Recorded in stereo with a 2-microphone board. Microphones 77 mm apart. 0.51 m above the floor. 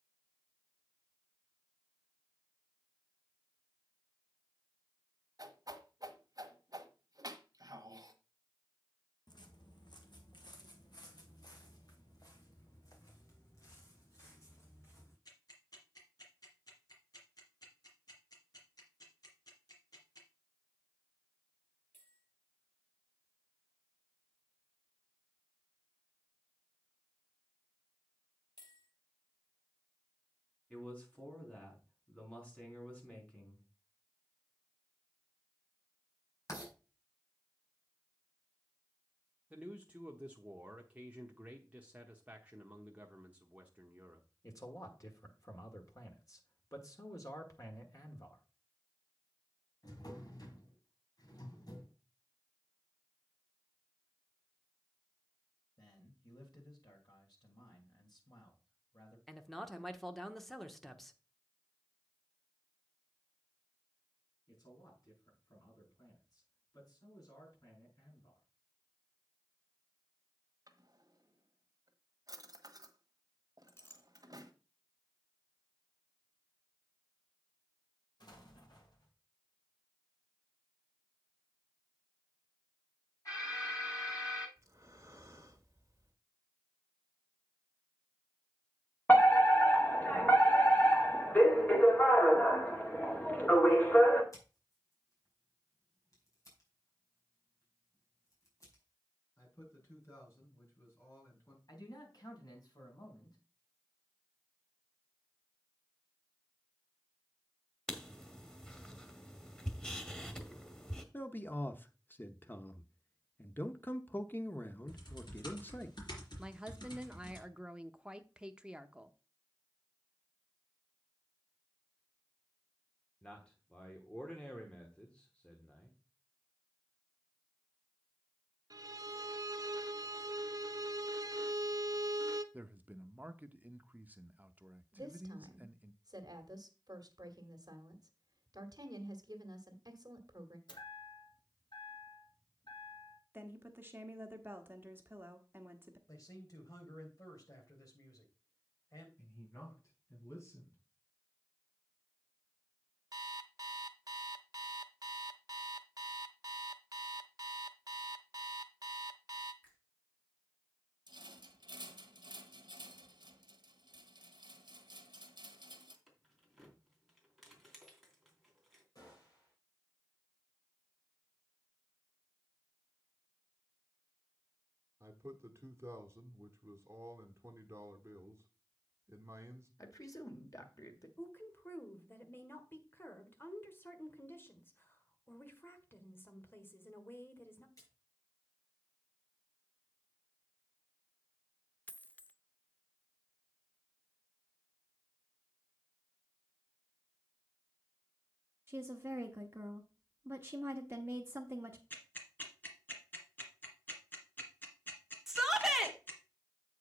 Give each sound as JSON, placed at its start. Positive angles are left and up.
{"t": 5.4, "sound": "a whoosh", "side_deg": -55, "distance_m": 1.3}
{"t": 9.3, "sound": "footsteps", "side_deg": 70, "distance_m": 1.3}
{"t": 15.2, "sound": "ticking", "side_deg": 55, "distance_m": 2.5}
{"t": 21.9, "sound": "a bell", "side_deg": 25, "distance_m": 5.5}
{"t": 28.6, "sound": "a bell", "side_deg": 55, "distance_m": 2.5}
{"t": 30.7, "sound": "a man speaking", "side_deg": 20, "distance_m": 4.0}
{"t": 36.5, "sound": "writing", "side_deg": 45, "distance_m": 4.5}
{"t": 39.5, "sound": "a man speaking", "side_deg": -20, "distance_m": 1.1}
{"t": 44.4, "sound": "a man speaking", "side_deg": 45, "distance_m": 1.4}
{"t": 49.8, "sound": "a drawer", "side_deg": 55, "distance_m": 2.0}
{"t": 55.8, "sound": "a man speaking", "side_deg": 65, "distance_m": 1.9}
{"t": 59.3, "sound": "a man speaking", "side_deg": 0, "distance_m": 1.0}
{"t": 64.5, "sound": "a man speaking", "side_deg": 50, "distance_m": 5.5}
{"t": 70.7, "sound": "a drawer", "side_deg": -55, "distance_m": 1.3}
{"t": 73.7, "sound": "a clink", "side_deg": 35, "distance_m": 2.5}
{"t": 78.2, "sound": "an explosion", "side_deg": 65, "distance_m": 3.0}
{"t": 83.2, "sound": "an alarm", "side_deg": 45, "distance_m": 6.5}
{"t": 84.6, "sound": "breathing", "side_deg": -35, "distance_m": 1.7}
{"t": 89.1, "sound": "a fire alarm", "side_deg": 25, "distance_m": 1.9}
{"t": 94.3, "sound": "scissors", "side_deg": 45, "distance_m": 4.5}
{"t": 99.4, "sound": "a man speaking", "side_deg": 35, "distance_m": 5.0}
{"t": 101.7, "sound": "a man speaking", "side_deg": 55, "distance_m": 3.5}
{"t": 107.9, "sound": "writing", "side_deg": 10, "distance_m": 1.4}
{"t": 111.1, "sound": "a man speaking", "side_deg": 25, "distance_m": 0.8}
{"t": 114.9, "sound": "typing on a keyboard", "side_deg": 65, "distance_m": 3.5}
{"t": 116.4, "sound": "a woman speaking", "side_deg": -15, "distance_m": 0.7}
{"t": 123.2, "sound": "a man speaking", "side_deg": 15, "distance_m": 1.4}
{"t": 128.7, "sound": "a violin", "side_deg": -50, "distance_m": 0.9}
{"t": 132.5, "sound": "a man speaking", "side_deg": -20, "distance_m": 0.7}
{"t": 134.9, "sound": "a woman speaking", "side_deg": -55, "distance_m": 1.9}
{"t": 140.7, "sound": "a chime", "side_deg": 85, "distance_m": 2.5}
{"t": 143.3, "sound": "a woman speaking", "side_deg": -30, "distance_m": 1.3}
{"t": 146.1, "sound": "a man speaking", "side_deg": 50, "distance_m": 3.0}
{"t": 149.2, "sound": "a man speaking", "side_deg": 40, "distance_m": 5.0}
{"t": 153.1, "sound": "an alarm clock", "side_deg": -60, "distance_m": 0.8}
{"t": 159.6, "sound": "a finger snap", "side_deg": 20, "distance_m": 4.5}
{"t": 161.1, "sound": "a rattle", "side_deg": -75, "distance_m": 1.5}
{"t": 166.1, "sound": "keys jangling", "side_deg": 0, "distance_m": 2.5}
{"t": 168.9, "sound": "a gunshot", "side_deg": 50, "distance_m": 4.5}
{"t": 175.0, "sound": "a man speaking", "side_deg": -35, "distance_m": 1.0}
{"t": 179.8, "sound": "a man speaking", "side_deg": 45, "distance_m": 1.5}
{"t": 181.2, "sound": "a woman speaking", "side_deg": 30, "distance_m": 1.6}
{"t": 187.8, "sound": "a splash", "side_deg": 45, "distance_m": 5.5}
{"t": 191.9, "sound": "a dropped coin", "side_deg": 20, "distance_m": 0.6}
{"t": 198.7, "sound": "a woman speaking", "side_deg": -30, "distance_m": 0.9}
{"t": 201.9, "sound": "ticking", "side_deg": 25, "distance_m": 1.9}
{"t": 205.3, "sound": "a shout", "side_deg": -5, "distance_m": 1.4}